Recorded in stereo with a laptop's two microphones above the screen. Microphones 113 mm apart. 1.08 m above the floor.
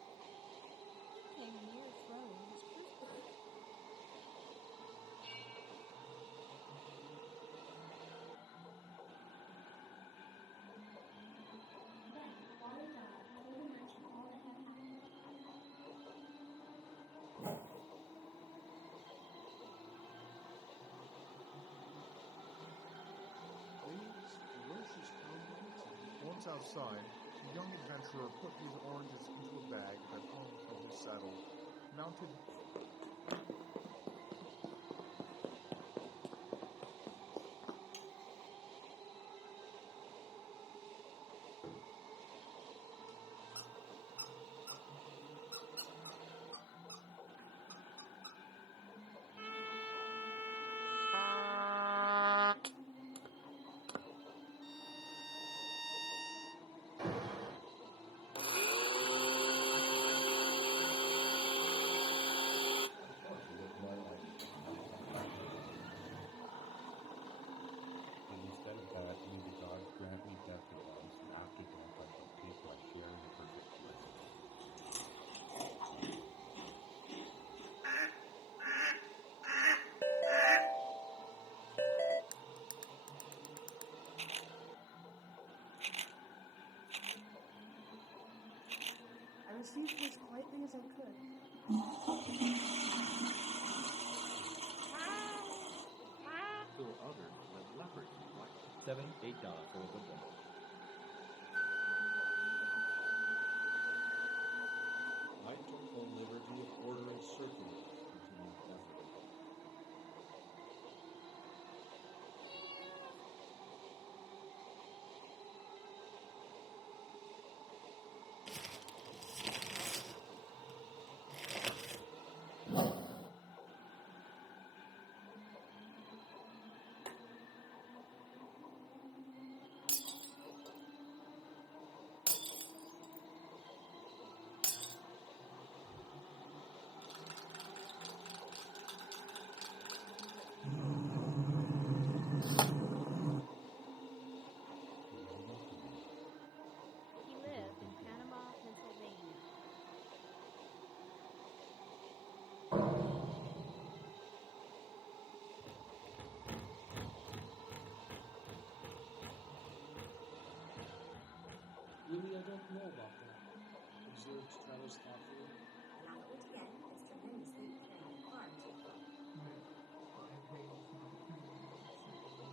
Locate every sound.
1.1 s a woman speaking: 50° right (ahead or behind), 0.7 m
3.0 s a cough: 45° left (ahead or behind), 2.5 m
5.2 s a bell: 55° right (ahead or behind), 7 m
12.1 s a woman speaking: 40° left (ahead or behind), 7 m
17.4 s a whoosh: 20° right (ahead or behind), 1.1 m
23.8 s a man speaking: centre (ahead or behind), 1.4 m
26.2 s a man speaking: 35° right (ahead or behind), 0.9 m
32.5 s running footsteps: 65° right (ahead or behind), 3 m; by 37.8 s 35° left (ahead or behind), 1.9 m
37.9 s sawing: 75° left (ahead or behind), 4 m
41.6 s a cupboard door: 30° left (ahead or behind), 1.2 m
43.5 s a squeak: 20° right (ahead or behind), 2 m
49.4 s a violin: 15° right (ahead or behind), 1.9 m
51.1 s a trumpet: 45° right (ahead or behind), 0.6 m
52.6 s chopping: 55° right (ahead or behind), 0.5 m
54.6 s a violin: 5° right (ahead or behind), 1.3 m
57.0 s an alarm: 35° right (ahead or behind), 5 m
58.4 s a blender: 55° left (ahead or behind), 0.7 m
63.0 s a man speaking: 80° left, 4.5 m
64.4 s a sliding door: 65° left (ahead or behind), 2.5 m
66.4 s a rattle: 70° left (ahead or behind), 6.5 m
68.3 s a man speaking: 60° left (ahead or behind), 2 m
73.9 s chewing: 60° left (ahead or behind), 6.5 m
77.8 s a scream: 30° right (ahead or behind), 7 m
80.0 s a ringtone: 20° left (ahead or behind), 0.6 m
82.3 s cutlery clinking: 40° right (ahead or behind), 0.7 m
84.2 s a camera shutter: 65° right (ahead or behind), 0.5 m
89.5 s a woman speaking: 30° right (ahead or behind), 2 m
91.7 s a toilet flushing: 65° right (ahead or behind), 2.5 m
94.8 s a cat meowing: 10° right (ahead or behind), 0.9 m
96.8 s a man speaking: 15° right (ahead or behind), 1.0 m
98.8 s a man speaking: 10° right (ahead or behind), 0.9 m
101.5 s a flute: centre (ahead or behind), 0.6 m
105.4 s a man speaking: 65° left (ahead or behind), 1.7 m
112.4 s a cat meowing: 45° left (ahead or behind), 1.1 m
118.5 s crumpling: centre (ahead or behind), 3.5 m
122.7 s a whoosh: 40° left (ahead or behind), 1.2 m
127.0 s boiling: 55° right (ahead or behind), 3.5 m
129.9 s breaking glass: 50° right (ahead or behind), 1.6 m
135.8 s ticking: 50° left (ahead or behind), 6.5 m
140.6 s breathing: 30° right (ahead or behind), 2.5 m
142.4 s tearing paper: 40° left (ahead or behind), 1.0 m
145.1 s a man speaking: 70° left (ahead or behind), 3 m
147.3 s a woman speaking: 10° left (ahead or behind), 0.7 m
152.7 s a door slam: 45° right (ahead or behind), 3 m
155.6 s a rattle: 15° right (ahead or behind), 2.5 m
162.1 s a man speaking: 65° left (ahead or behind), 2 m
166.0 s a woman speaking: 25° right (ahead or behind), 7 m
169.3 s a woman speaking: 25° right (ahead or behind), 8 m